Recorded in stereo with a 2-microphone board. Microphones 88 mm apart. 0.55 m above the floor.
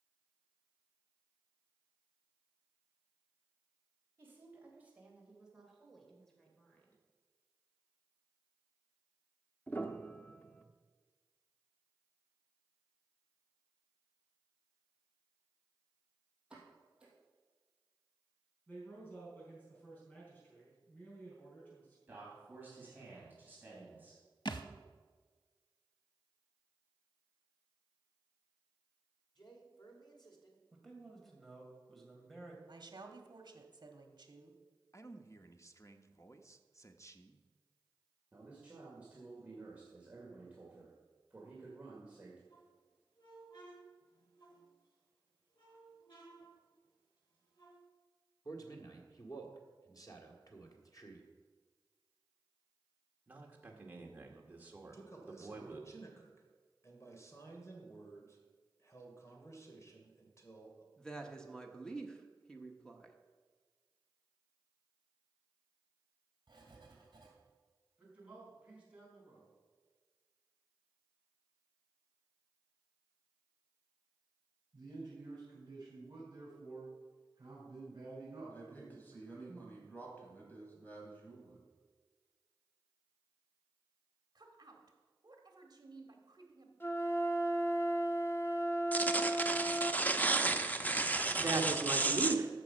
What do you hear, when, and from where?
4.2 s a woman speaking: 25° right (ahead or behind), 3.5 m; by 7.0 s 20° left (ahead or behind), 2.5 m
9.7 s a piano: 20° left (ahead or behind), 0.8 m
16.5 s a pop: 10° right (ahead or behind), 3.5 m
18.7 s a man speaking: 15° left (ahead or behind), 4.5 m
22.1 s a man speaking: 25° right (ahead or behind), 3.5 m
24.4 s a thud: 60° left (ahead or behind), 0.7 m
29.4 s a man speaking: 55° left (ahead or behind), 2.5 m
30.7 s a man speaking: centre (ahead or behind), 2.5 m
32.7 s a woman speaking: 55° right (ahead or behind), 1.0 m
34.9 s a man speaking: 35° left (ahead or behind), 0.7 m
38.3 s a man speaking: 15° right (ahead or behind), 2 m
42.5 s a squeak: 65° left (ahead or behind), 5.5 m
48.5 s a man speaking: 45° left (ahead or behind), 1.7 m
53.3 s a man speaking: 20° right (ahead or behind), 1.6 m
54.8 s a man speaking: 35° left (ahead or behind), 2 m
61.0 s a woman speaking: 10° left (ahead or behind), 1.0 m
66.5 s writing: 55° right (ahead or behind), 3 m
68.0 s a man speaking: 15° right (ahead or behind), 5 m
74.7 s a man speaking: 45° right (ahead or behind), 5 m
78.5 s a man speaking: 20° left (ahead or behind), 3 m
84.3 s a woman speaking: 50° right (ahead or behind), 1.6 m
86.8 s a flute: 25° left (ahead or behind), 0.7 m
88.9 s tearing paper: 20° left (ahead or behind), 0.6 m
91.3 s a woman speaking: 35° right (ahead or behind), 1.1 m